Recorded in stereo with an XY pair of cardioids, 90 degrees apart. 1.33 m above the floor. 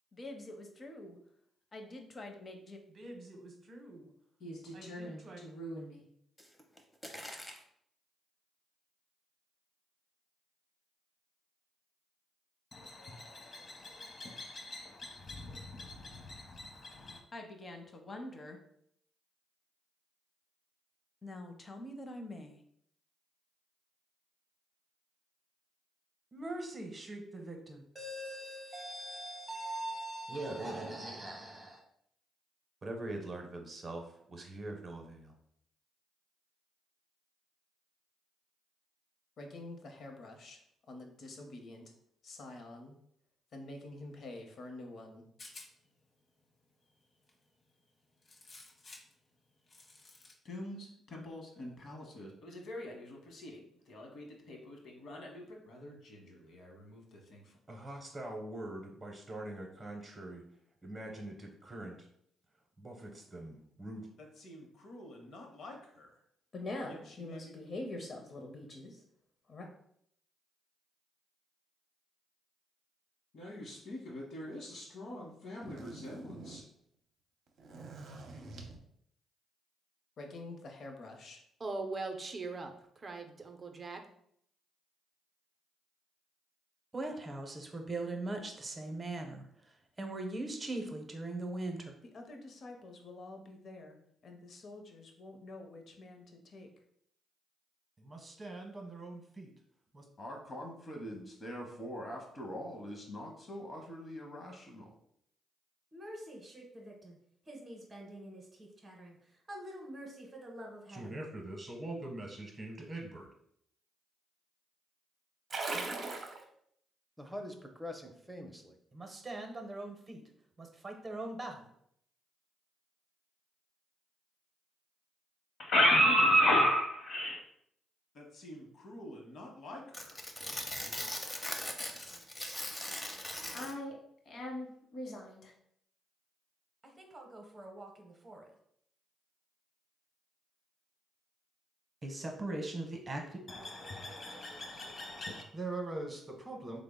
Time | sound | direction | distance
0.1 | a woman speaking | 35° left | 0.6 m
2.9 | a woman speaking | 45° right | 0.7 m
4.4 | a woman speaking | 70° left | 0.8 m
6.4 | a pop | 10° left | 0.6 m
12.7 | a bird | 45° left | 0.6 m
17.3 | a woman speaking | 35° left | 0.6 m
21.2 | a woman speaking | 30° left | 0.5 m
26.3 | a woman speaking | 30° right | 0.7 m
27.9 | a doorbell | 15° right | 0.7 m
32.8 | a man speaking | 40° right | 0.7 m
39.4 | a man speaking | 60° left | 0.7 m
45.4 | a rattle | 50° left | 0.7 m
50.5 | a man speaking | 60° left | 0.8 m
52.4 | a man speaking | 65° left | 0.9 m
55.6 | a man speaking | 70° left | 0.9 m
57.7 | a man speaking | 20° right | 0.7 m
64.2 | a man speaking | 70° left | 0.7 m
66.5 | a woman speaking | 45° left | 0.6 m
73.3 | a man speaking | 60° left | 0.8 m
75.6 | a zipper | 70° right | 0.6 m
80.2 | a man speaking | 60° left | 0.6 m
81.6 | a woman speaking | 35° right | 0.5 m
86.9 | a woman speaking | 25° right | 0.6 m
92.0 | a woman speaking | 55° left | 0.6 m
98.0 | a man speaking | 25° right | 0.8 m
100.2 | a man speaking | 30° left | 0.6 m
105.9 | a woman speaking | 20° right | 0.7 m
110.9 | a man speaking | 25° right | 0.8 m
115.5 | a splash | 45° right | 0.7 m
117.2 | a man speaking | 5° right | 0.5 m
118.9 | a man speaking | 30° right | 0.7 m
125.6 | a scream | 65° left | 0.8 m
128.2 | a man speaking | 65° left | 0.8 m
129.9 | tearing paper | 15° left | 0.5 m
133.5 | a woman speaking | 65° left | 0.8 m
136.8 | a woman speaking | 35° right | 0.8 m
142.0 | a man speaking | 30° right | 0.8 m
143.5 | a bird | 35° left | 0.6 m
145.5 | a man speaking | 20° right | 0.8 m